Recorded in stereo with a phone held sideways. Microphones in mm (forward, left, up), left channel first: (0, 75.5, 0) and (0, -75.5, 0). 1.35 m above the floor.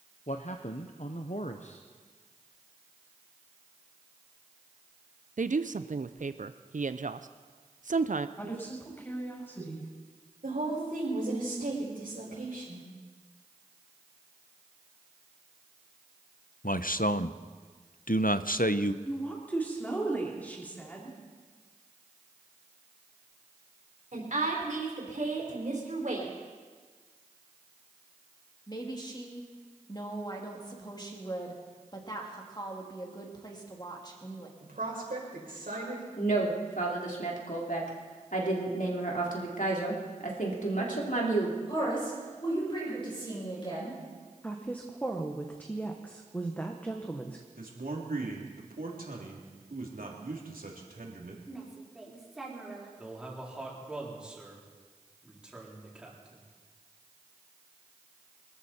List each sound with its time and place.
0.3 s a man speaking: 55° left (ahead or behind), 0.8 m
5.4 s a woman speaking: 65° right (ahead or behind), 0.5 m
8.4 s a woman speaking: 15° left (ahead or behind), 6 m
10.4 s a woman speaking: 85° right, 5.5 m
16.6 s a man speaking: 80° left, 0.6 m
19.0 s a woman speaking: 10° left (ahead or behind), 3.5 m
24.1 s a woman speaking: 60° right (ahead or behind), 4 m
28.7 s a woman speaking: 30° left (ahead or behind), 2.5 m
34.6 s a woman speaking: 85° right, 5.5 m
36.2 s a woman speaking: 65° left (ahead or behind), 3 m
41.7 s a woman speaking: 35° left (ahead or behind), 7 m
44.4 s a woman speaking: 10° left (ahead or behind), 1.2 m
47.6 s a man speaking: 85° right, 3 m
51.5 s a woman speaking: 5° right (ahead or behind), 4.5 m
53.0 s a man speaking: 5° right (ahead or behind), 3.5 m